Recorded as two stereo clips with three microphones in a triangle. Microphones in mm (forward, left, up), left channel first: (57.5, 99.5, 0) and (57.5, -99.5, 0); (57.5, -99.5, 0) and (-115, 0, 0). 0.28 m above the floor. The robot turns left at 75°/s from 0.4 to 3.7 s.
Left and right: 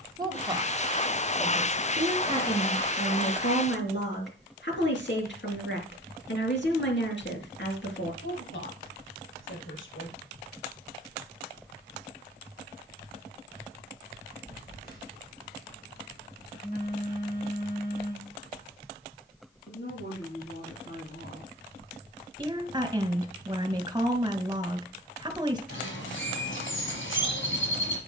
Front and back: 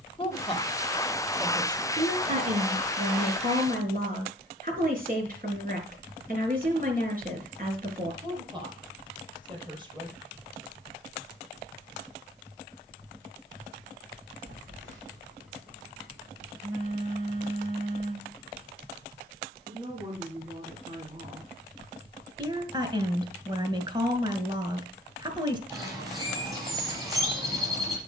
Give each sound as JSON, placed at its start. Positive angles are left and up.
{"t": 0.2, "sound": "a woman speaking", "azimuth_deg": -50, "distance_m": 1.6}
{"t": 2.0, "sound": "a woman speaking", "azimuth_deg": -120, "distance_m": 4.0}
{"t": 8.2, "sound": "a woman speaking", "azimuth_deg": 85, "distance_m": 6.0}
{"t": 14.4, "sound": "a phone buzzing", "azimuth_deg": 130, "distance_m": 6.0}
{"t": 19.7, "sound": "a woman speaking", "azimuth_deg": 95, "distance_m": 2.5}
{"t": 22.4, "sound": "a woman speaking", "azimuth_deg": -150, "distance_m": 2.0}
{"t": 25.7, "sound": "a bird", "azimuth_deg": 80, "distance_m": 5.5}